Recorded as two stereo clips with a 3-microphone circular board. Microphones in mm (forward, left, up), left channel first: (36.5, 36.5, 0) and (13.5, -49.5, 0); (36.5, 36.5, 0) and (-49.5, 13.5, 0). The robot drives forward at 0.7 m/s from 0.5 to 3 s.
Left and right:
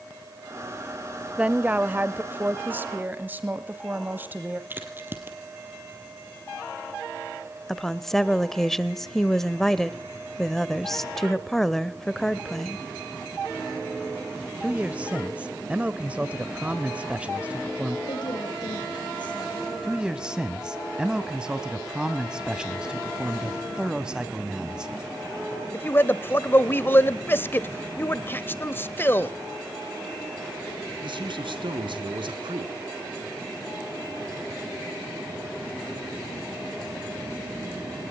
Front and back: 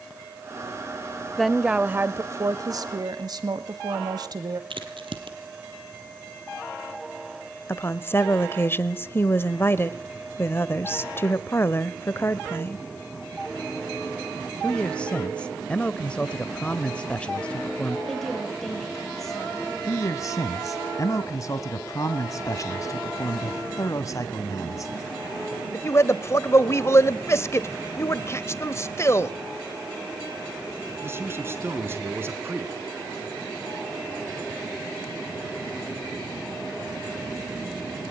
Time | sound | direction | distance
1.4 | a woman speaking | 65° right | 0.9 m
4.7 | a crack | 170° right | 3 m
7.7 | a woman speaking | 10° right | 0.9 m
14.6 | a man speaking | 50° right | 1.0 m
18.1 | a woman speaking | 105° left | 9.5 m
19.8 | a man speaking | 25° right | 1.7 m
25.7 | a man speaking | 35° left | 1.1 m
31.0 | a man speaking | 105° right | 3.5 m